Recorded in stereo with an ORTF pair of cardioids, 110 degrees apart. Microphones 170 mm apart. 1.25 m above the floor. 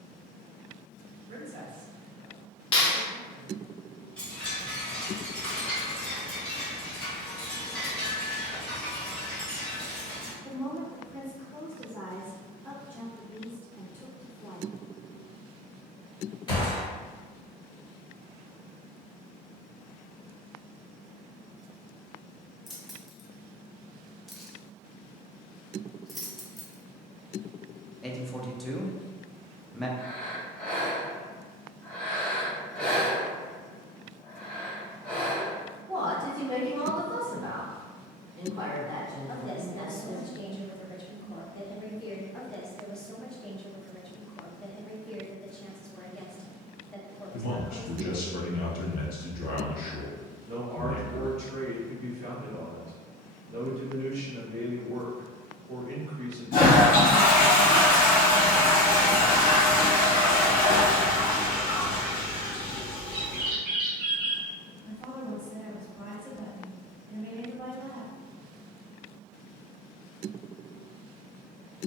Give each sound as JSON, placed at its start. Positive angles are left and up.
{"t": 1.3, "sound": "a man speaking", "azimuth_deg": -45, "distance_m": 1.0}
{"t": 2.7, "sound": "a clap", "azimuth_deg": 30, "distance_m": 0.9}
{"t": 4.2, "sound": "a chime", "azimuth_deg": 5, "distance_m": 1.2}
{"t": 10.4, "sound": "a woman speaking", "azimuth_deg": -10, "distance_m": 1.9}
{"t": 16.5, "sound": "a gunshot", "azimuth_deg": 25, "distance_m": 1.7}
{"t": 22.7, "sound": "keys jangling", "azimuth_deg": 0, "distance_m": 0.7}
{"t": 28.0, "sound": "a man speaking", "azimuth_deg": 0, "distance_m": 0.6}
{"t": 30.0, "sound": "breathing", "azimuth_deg": 10, "distance_m": 1.0}
{"t": 35.9, "sound": "a woman speaking", "azimuth_deg": -20, "distance_m": 1.2}
{"t": 39.3, "sound": "a woman speaking", "azimuth_deg": 30, "distance_m": 1.0}
{"t": 42.3, "sound": "a woman speaking", "azimuth_deg": 5, "distance_m": 1.0}
{"t": 47.3, "sound": "a man speaking", "azimuth_deg": 60, "distance_m": 0.9}
{"t": 50.5, "sound": "a man speaking", "azimuth_deg": -40, "distance_m": 1.3}
{"t": 56.5, "sound": "a toilet flushing", "azimuth_deg": 55, "distance_m": 1.2}
{"t": 63.1, "sound": "a bird", "azimuth_deg": -65, "distance_m": 1.2}
{"t": 64.8, "sound": "a woman speaking", "azimuth_deg": -10, "distance_m": 2.0}